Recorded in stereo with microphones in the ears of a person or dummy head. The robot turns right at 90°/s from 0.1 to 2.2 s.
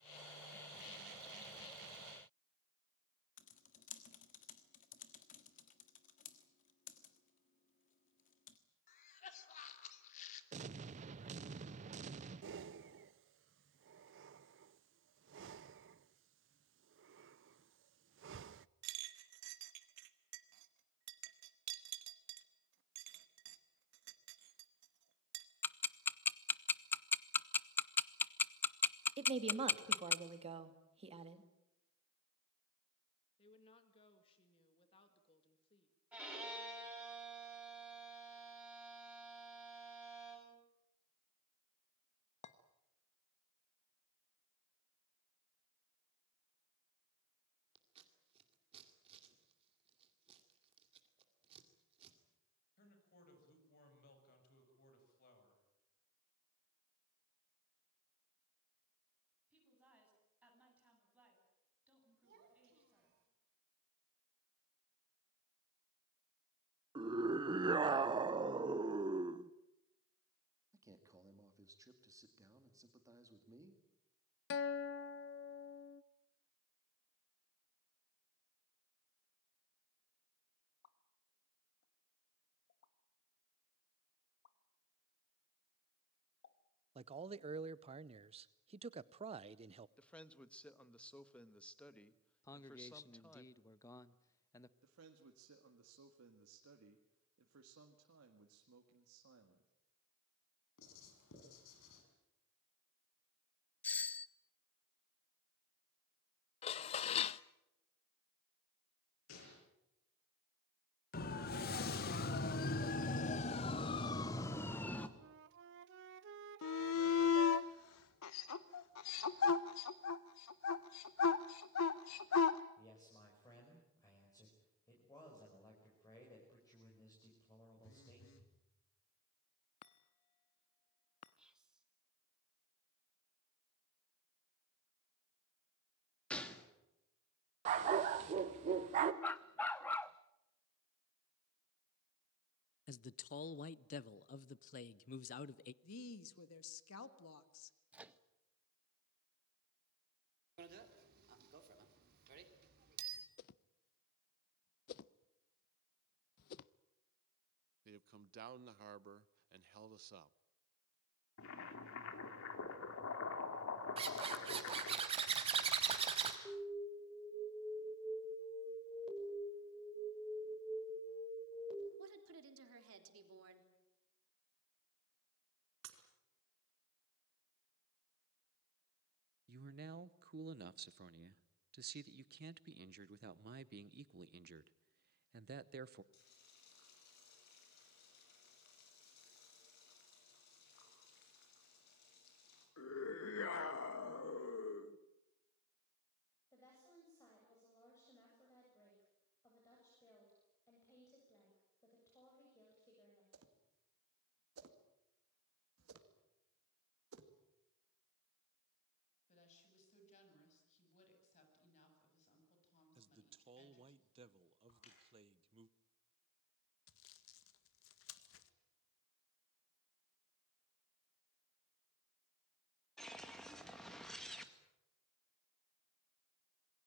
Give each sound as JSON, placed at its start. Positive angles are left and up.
{"t": 3.4, "sound": "typing on a keyboard", "side_deg": 40, "distance_m": 1.5}
{"t": 8.9, "sound": "a cough", "side_deg": 45, "distance_m": 3.0}
{"t": 10.5, "sound": "an explosion", "side_deg": -35, "distance_m": 0.6}
{"t": 12.4, "sound": "breathing", "side_deg": -60, "distance_m": 0.6}
{"t": 18.8, "sound": "a clink", "side_deg": -65, "distance_m": 1.3}
{"t": 25.6, "sound": "ticking", "side_deg": 15, "distance_m": 0.8}
{"t": 29.2, "sound": "a woman speaking", "side_deg": -35, "distance_m": 2.0}
{"t": 33.4, "sound": "a woman speaking", "side_deg": 30, "distance_m": 2.0}
{"t": 36.1, "sound": "a violin", "side_deg": -5, "distance_m": 9.0}
{"t": 42.4, "sound": "a clink", "side_deg": 35, "distance_m": 1.2}
{"t": 47.8, "sound": "scissors", "side_deg": -30, "distance_m": 2.5}
{"t": 52.8, "sound": "a man speaking", "side_deg": 50, "distance_m": 7.0}
{"t": 59.5, "sound": "a woman speaking", "side_deg": -10, "distance_m": 9.5}
{"t": 62.2, "sound": "a child speaking", "side_deg": -60, "distance_m": 6.0}
{"t": 67.0, "sound": "a scream", "side_deg": -20, "distance_m": 1.0}
{"t": 70.7, "sound": "a man speaking", "side_deg": -20, "distance_m": 2.0}
{"t": 74.5, "sound": "a guitar", "side_deg": 50, "distance_m": 0.9}
{"t": 80.8, "sound": "a pop", "side_deg": 60, "distance_m": 1.3}
{"t": 87.0, "sound": "a man speaking", "side_deg": -30, "distance_m": 0.7}
{"t": 90.0, "sound": "a man speaking", "side_deg": 5, "distance_m": 1.2}
{"t": 92.4, "sound": "a man speaking", "side_deg": 20, "distance_m": 0.9}
{"t": 94.8, "sound": "a man speaking", "side_deg": -85, "distance_m": 1.9}
{"t": 100.8, "sound": "writing", "side_deg": 80, "distance_m": 7.5}
{"t": 103.8, "sound": "a doorbell", "side_deg": 10, "distance_m": 0.6}
{"t": 106.6, "sound": "dishes clattering", "side_deg": 30, "distance_m": 0.6}
{"t": 109.3, "sound": "a gunshot", "side_deg": 85, "distance_m": 8.5}
{"t": 111.1, "sound": "a siren", "side_deg": 45, "distance_m": 2.0}
{"t": 115.2, "sound": "a flute", "side_deg": -65, "distance_m": 0.9}
{"t": 116.6, "sound": "a shout", "side_deg": 80, "distance_m": 0.9}
{"t": 122.8, "sound": "a man speaking", "side_deg": 20, "distance_m": 5.0}
{"t": 127.8, "sound": "a phone buzzing", "side_deg": 65, "distance_m": 2.5}
{"t": 129.8, "sound": "a chime", "side_deg": 20, "distance_m": 0.7}
{"t": 131.4, "sound": "whispering", "side_deg": -5, "distance_m": 3.0}
{"t": 136.3, "sound": "a gunshot", "side_deg": 5, "distance_m": 2.0}
{"t": 137.7, "sound": "a dog barking", "side_deg": -35, "distance_m": 1.1}
{"t": 139.2, "sound": "a dog barking", "side_deg": 10, "distance_m": 0.7}
{"t": 142.9, "sound": "a man speaking", "side_deg": 45, "distance_m": 0.6}
{"t": 145.8, "sound": "a woman speaking", "side_deg": 85, "distance_m": 1.5}
{"t": 147.9, "sound": "a microwave", "side_deg": -10, "distance_m": 0.9}
{"t": 150.6, "sound": "a bicycle bell", "side_deg": -55, "distance_m": 2.5}
{"t": 153.4, "sound": "a whoosh", "side_deg": 50, "distance_m": 0.5}
{"t": 157.8, "sound": "a man speaking", "side_deg": -50, "distance_m": 0.5}
{"t": 161.4, "sound": "boiling", "side_deg": 70, "distance_m": 2.5}
{"t": 164.0, "sound": "a zipper", "side_deg": -30, "distance_m": 2.5}
{"t": 166.4, "sound": "an alarm", "side_deg": -5, "distance_m": 6.0}
{"t": 172.0, "sound": "a woman speaking", "side_deg": -75, "distance_m": 3.5}
{"t": 175.8, "sound": "breaking glass", "side_deg": -75, "distance_m": 5.0}
{"t": 179.5, "sound": "a man speaking", "side_deg": -45, "distance_m": 0.9}
{"t": 186.1, "sound": "boiling", "side_deg": 55, "distance_m": 8.5}
{"t": 192.8, "sound": "a scream", "side_deg": 75, "distance_m": 2.0}
{"t": 196.5, "sound": "a woman speaking", "side_deg": 15, "distance_m": 8.0}
{"t": 203.3, "sound": "a whoosh", "side_deg": -80, "distance_m": 2.0}
{"t": 209.3, "sound": "a woman speaking", "side_deg": 40, "distance_m": 7.5}
{"t": 212.9, "sound": "a man speaking", "side_deg": -25, "distance_m": 1.0}
{"t": 214.7, "sound": "a crack", "side_deg": 40, "distance_m": 7.5}
{"t": 216.9, "sound": "sawing", "side_deg": 70, "distance_m": 1.8}
{"t": 223.0, "sound": "a whoosh", "side_deg": 5, "distance_m": 2.0}